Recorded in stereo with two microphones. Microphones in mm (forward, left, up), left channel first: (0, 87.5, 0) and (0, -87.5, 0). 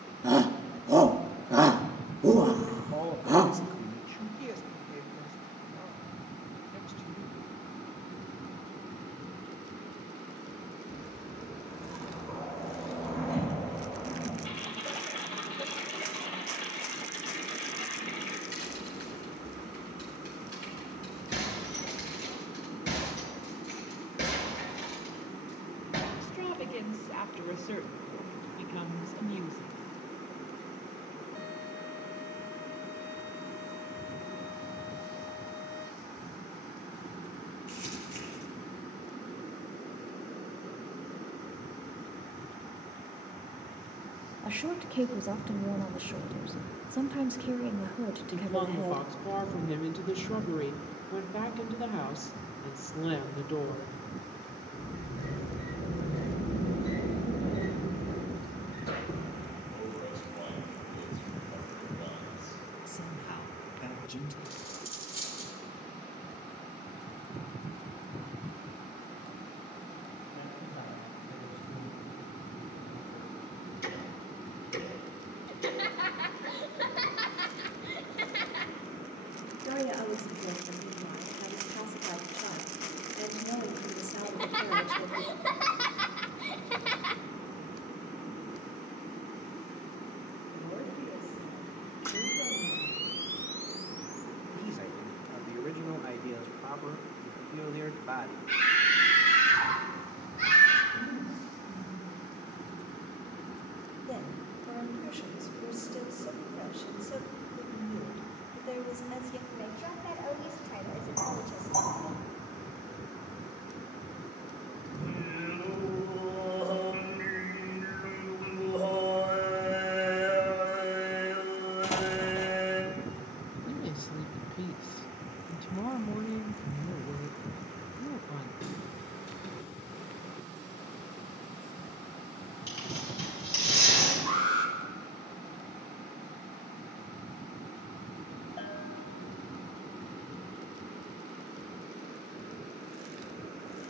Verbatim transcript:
Extravagance, after a certain point, becomes amusing. A short cape was often worn on the shoulders, sometimes carrying a hood to he cover the head. He flung the fox far from him into the shrubbery, went back into the house, and slammed the door. Daria always informed them meanwhile of having pacified the child, and knowing from the sound of the carriage that the... These, I think, are the original ideas proper and peculiar to body. Then, her impressions were still so fresh and so quickly renewed that there was as yet... Can I drop that odious title? Is it only just me? You may sleep in peace, and tomorrow morning, when you awake, you will find...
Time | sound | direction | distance
0.2 | a shout | 20° right (ahead or behind) | 0.7 m
2.7 | a man speaking | 15° left (ahead or behind) | 1.2 m
4.4 | a woman speaking | centre (ahead or behind) | 1.6 m
10.9 | a whoosh | 15° left (ahead or behind) | 7.5 m
14.4 | typing on a keyboard | 45° left (ahead or behind) | 5.5 m
18.5 | a crack | 90° left | 7 m
21.3 | breaking glass | 85° left | 7 m
26.1 | a woman speaking | 40° left (ahead or behind) | 0.9 m
31.4 | a violin | 75° left (ahead or behind) | 0.7 m
37.7 | crumpling | 85° left | 8.5 m
44.4 | a woman speaking | 10° right (ahead or behind) | 0.6 m
48.3 | a woman speaking | 35° left (ahead or behind) | 0.9 m
54.8 | a sliding door | 70° left (ahead or behind) | 5.5 m
59.7 | a man speaking | 80° left | 7.5 m
62.9 | a man speaking | 50° left (ahead or behind) | 1.0 m
64.5 | a dropped coin | 30° left (ahead or behind) | 6 m
70.3 | a man speaking | 75° left (ahead or behind) | 2.0 m
73.8 | ticking | 70° left (ahead or behind) | 3 m
75.5 | laughter | 75° left (ahead or behind) | 1.4 m
79.6 | a woman speaking | 60° left (ahead or behind) | 1.9 m
84.2 | laughter | 10° left (ahead or behind) | 0.9 m
90.5 | a woman speaking | 60° left (ahead or behind) | 2 m
92.0 | a camera shutter | 15° left (ahead or behind) | 0.7 m
94.5 | a man speaking | 15° right (ahead or behind) | 0.9 m
98.5 | a scream | 45° left (ahead or behind) | 4.5 m
100.9 | a woman speaking | 65° left (ahead or behind) | 4 m
104.1 | a woman speaking | 40° left (ahead or behind) | 3.5 m
109.5 | a woman speaking | 60° left (ahead or behind) | 3 m
111.2 | knocking | 85° left | 4.5 m
114.9 | singing | 15° left (ahead or behind) | 2.5 m
121.8 | an explosion | 40° left (ahead or behind) | 0.5 m
123.7 | a woman speaking | 30° left (ahead or behind) | 0.5 m
128.6 | a running tap | 75° left (ahead or behind) | 8.5 m
132.7 | tearing paper | 70° left (ahead or behind) | 9 m
134.2 | an alarm | 25° left (ahead or behind) | 3 m
138.6 | a bell | 35° left (ahead or behind) | 1.8 m